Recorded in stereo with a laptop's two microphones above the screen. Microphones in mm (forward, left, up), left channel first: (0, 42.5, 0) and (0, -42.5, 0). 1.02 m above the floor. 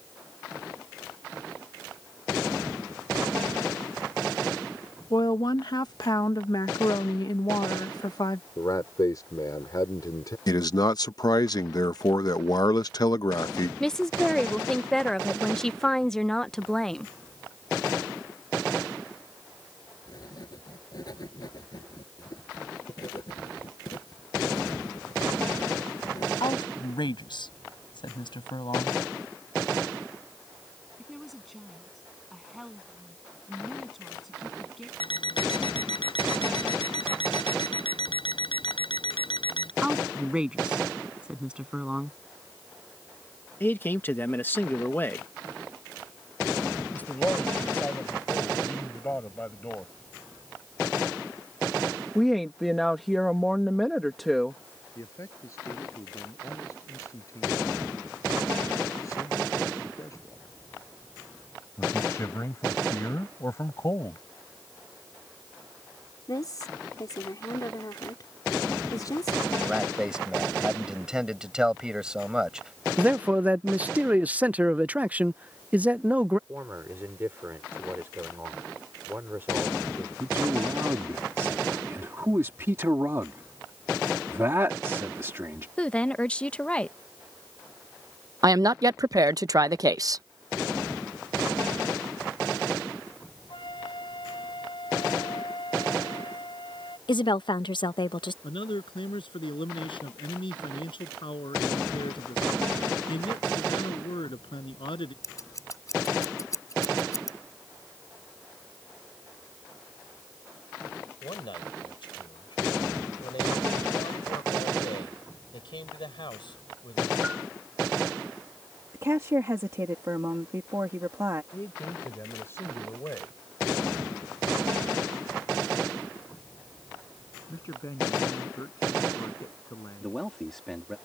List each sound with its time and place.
5.1 s a woman speaking: 55° left (ahead or behind)
8.6 s a man speaking: 50° left (ahead or behind)
10.5 s a man speaking: 50° left (ahead or behind)
13.8 s a woman speaking: 5° left (ahead or behind)
20.1 s writing: 50° left (ahead or behind)
26.4 s a woman speaking: 70° left (ahead or behind)
31.0 s a woman speaking: centre (ahead or behind)
35.0 s an alarm clock: 75° left (ahead or behind)
39.8 s a woman speaking: 10° right (ahead or behind)
43.6 s a man speaking: 25° left (ahead or behind)
46.9 s a man speaking: 20° left (ahead or behind)
52.1 s a woman speaking: centre (ahead or behind)
55.0 s a man speaking: 40° left (ahead or behind)
61.8 s a man speaking: 35° left (ahead or behind)
66.3 s a woman speaking: 50° left (ahead or behind)
69.6 s a man speaking: 10° right (ahead or behind)
73.0 s a man speaking: 15° right (ahead or behind)
76.5 s a man speaking: 30° right (ahead or behind)
80.2 s a man speaking: 35° right (ahead or behind)
85.8 s a woman speaking: 15° left (ahead or behind)
88.4 s a woman speaking: 45° right (ahead or behind)
93.5 s a flute: 70° left (ahead or behind)
97.1 s a woman speaking: 70° left (ahead or behind)
98.4 s a man speaking: 85° left
105.2 s scissors: 40° left (ahead or behind)
111.2 s a man speaking: 70° left (ahead or behind)
117.2 s a piano: 15° right (ahead or behind)
118.9 s a woman speaking: 40° right (ahead or behind)
121.5 s a man speaking: 30° left (ahead or behind)
127.5 s a man speaking: 40° left (ahead or behind)
130.0 s a man speaking: 5° left (ahead or behind)